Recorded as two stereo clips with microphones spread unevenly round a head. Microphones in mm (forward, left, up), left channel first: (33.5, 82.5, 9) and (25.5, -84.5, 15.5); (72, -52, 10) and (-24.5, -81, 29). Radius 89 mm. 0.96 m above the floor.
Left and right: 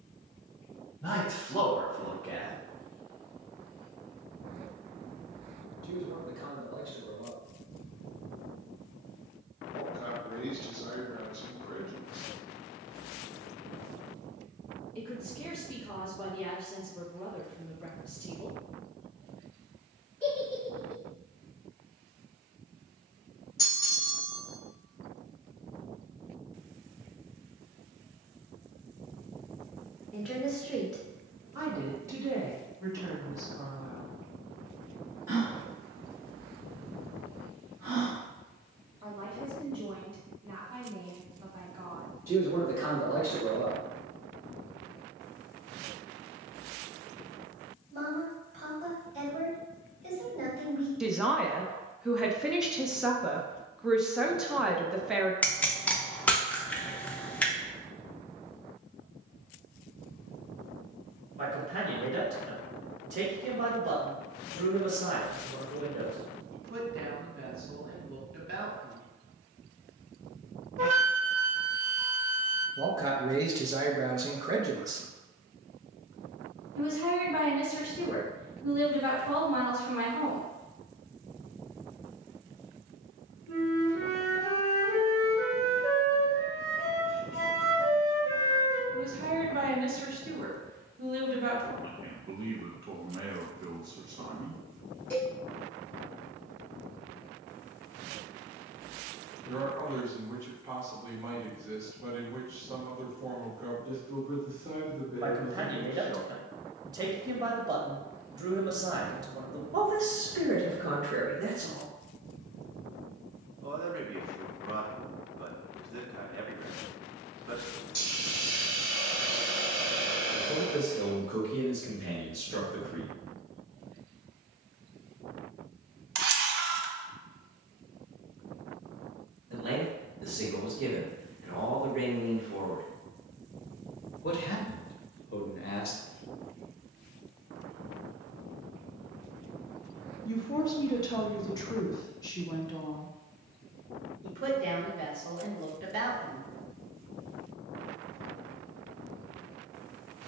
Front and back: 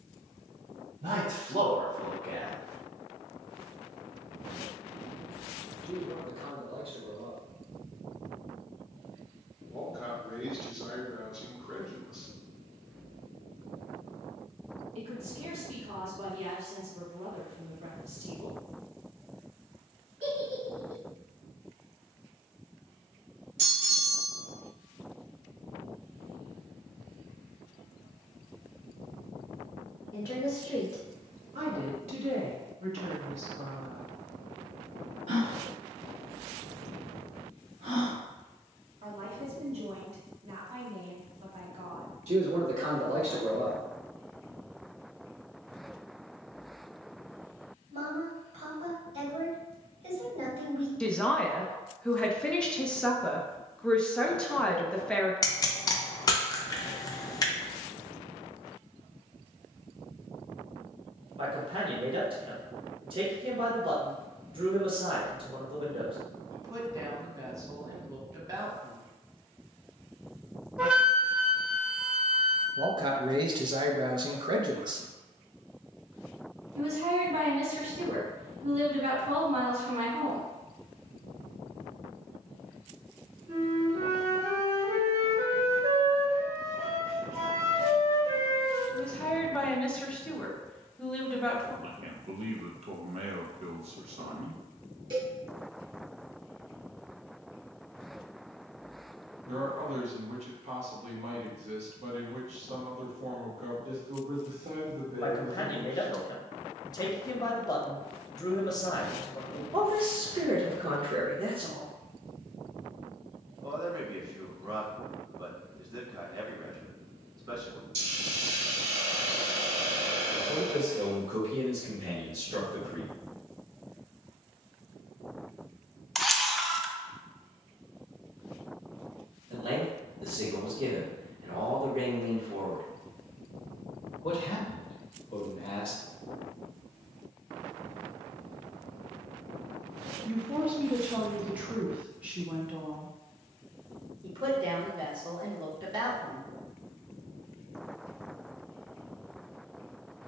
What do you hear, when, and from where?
1.0 s a man speaking: 165° left, 1.1 m
5.8 s a man speaking: 135° right, 1.4 m
9.7 s a man speaking: 70° right, 1.1 m
14.9 s a woman speaking: 170° left, 1.5 m
20.2 s a giggle: 165° left, 1.4 m
23.6 s a bell: 155° left, 0.7 m
30.1 s a woman speaking: 5° right, 0.8 m
31.6 s a woman speaking: 165° right, 1.3 m
35.3 s a gasp: 170° right, 1.2 m
39.0 s a woman speaking: 155° right, 1.4 m
42.3 s a man speaking: 170° right, 1.4 m
47.9 s a woman speaking: 145° right, 1.9 m
51.0 s a man speaking: 5° right, 0.5 m
55.4 s a pop: 10° left, 0.6 m
61.4 s a man speaking: 135° right, 1.3 m
66.5 s a woman speaking: 105° right, 1.2 m
70.8 s a flute: 100° right, 0.5 m
72.8 s a man speaking: 150° right, 0.6 m
76.8 s a woman speaking: 170° right, 1.3 m
83.5 s a flute: straight behind, 1.8 m
88.9 s a woman speaking: 60° right, 1.0 m
91.8 s a man speaking: 160° right, 0.5 m
95.1 s a cowbell: 165° left, 0.8 m
99.5 s a man speaking: 170° right, 1.1 m
103.8 s a man speaking: 150° right, 1.4 m
105.2 s a man speaking: 25° right, 0.9 m
109.7 s a woman speaking: 130° right, 1.1 m
113.6 s a man speaking: 110° right, 1.2 m
117.9 s a hiss: 170° left, 1.5 m
120.3 s a man speaking: 145° right, 1.3 m
126.2 s a camera shutter: 75° right, 0.5 m
129.5 s a man speaking: 140° right, 1.5 m
134.2 s a man speaking: 60° left, 0.8 m
140.2 s a woman speaking: 115° left, 0.5 m
144.2 s a woman speaking: 120° right, 1.2 m